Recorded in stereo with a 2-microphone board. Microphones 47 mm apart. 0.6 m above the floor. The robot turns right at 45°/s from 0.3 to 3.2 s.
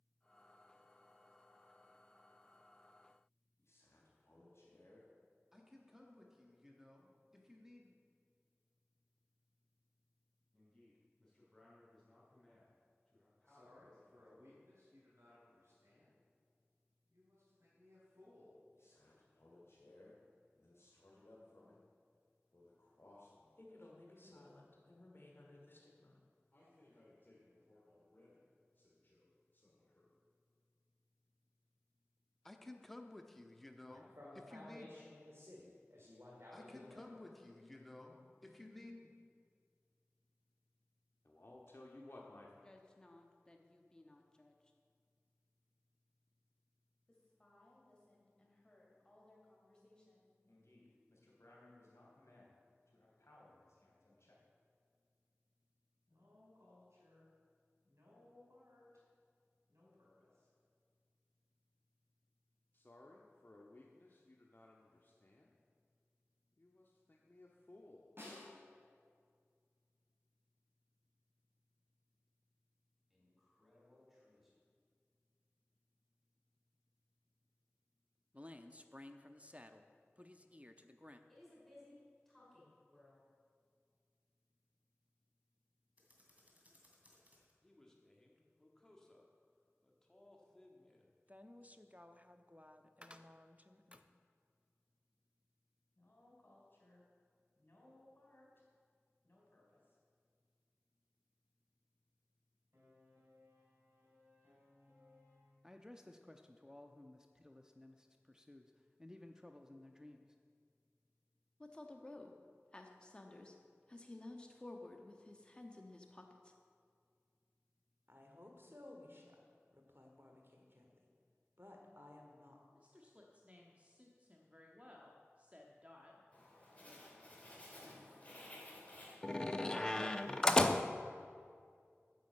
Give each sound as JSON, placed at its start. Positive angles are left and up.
{"t": 3.6, "sound": "a man speaking", "side_deg": 60, "distance_m": 3.5}
{"t": 5.5, "sound": "a man speaking", "side_deg": -10, "distance_m": 1.3}
{"t": 10.5, "sound": "a man speaking", "side_deg": 0, "distance_m": 3.5}
{"t": 13.5, "sound": "a man speaking", "side_deg": -70, "distance_m": 4.5}
{"t": 18.7, "sound": "a man speaking", "side_deg": 70, "distance_m": 2.5}
{"t": 23.6, "sound": "a woman speaking", "side_deg": 50, "distance_m": 2.0}
{"t": 26.5, "sound": "a man speaking", "side_deg": 40, "distance_m": 2.5}
{"t": 32.5, "sound": "a man speaking", "side_deg": 5, "distance_m": 0.8}
{"t": 33.9, "sound": "a man speaking", "side_deg": -65, "distance_m": 2.0}
{"t": 36.5, "sound": "a man speaking", "side_deg": 5, "distance_m": 1.4}
{"t": 41.2, "sound": "a man speaking", "side_deg": 55, "distance_m": 1.3}
{"t": 42.6, "sound": "a woman speaking", "side_deg": 20, "distance_m": 1.0}
{"t": 47.1, "sound": "a woman speaking", "side_deg": 20, "distance_m": 2.5}
{"t": 50.5, "sound": "a man speaking", "side_deg": 75, "distance_m": 3.5}
{"t": 56.1, "sound": "a woman speaking", "side_deg": -75, "distance_m": 5.5}
{"t": 62.7, "sound": "a man speaking", "side_deg": 45, "distance_m": 0.9}
{"t": 68.2, "sound": "a snare drum", "side_deg": -55, "distance_m": 4.5}
{"t": 73.1, "sound": "a man speaking", "side_deg": -5, "distance_m": 5.5}
{"t": 78.3, "sound": "a man speaking", "side_deg": -30, "distance_m": 0.6}
{"t": 81.3, "sound": "a woman speaking", "side_deg": 0, "distance_m": 5.0}
{"t": 86.0, "sound": "typing on a keyboard", "side_deg": -30, "distance_m": 2.0}
{"t": 87.6, "sound": "a man speaking", "side_deg": 10, "distance_m": 1.4}
{"t": 91.3, "sound": "a woman speaking", "side_deg": -30, "distance_m": 0.6}
{"t": 93.0, "sound": "a cupboard door", "side_deg": -20, "distance_m": 0.5}
{"t": 96.0, "sound": "a woman speaking", "side_deg": 50, "distance_m": 4.0}
{"t": 102.7, "sound": "a piano", "side_deg": -60, "distance_m": 3.5}
{"t": 105.6, "sound": "a man speaking", "side_deg": -15, "distance_m": 0.6}
{"t": 111.6, "sound": "a woman speaking", "side_deg": 20, "distance_m": 1.0}
{"t": 118.1, "sound": "a woman speaking", "side_deg": -50, "distance_m": 1.5}
{"t": 122.7, "sound": "a woman speaking", "side_deg": -30, "distance_m": 1.0}
{"t": 126.3, "sound": "writing", "side_deg": 30, "distance_m": 2.5}
{"t": 129.2, "sound": "a door slam", "side_deg": 15, "distance_m": 0.6}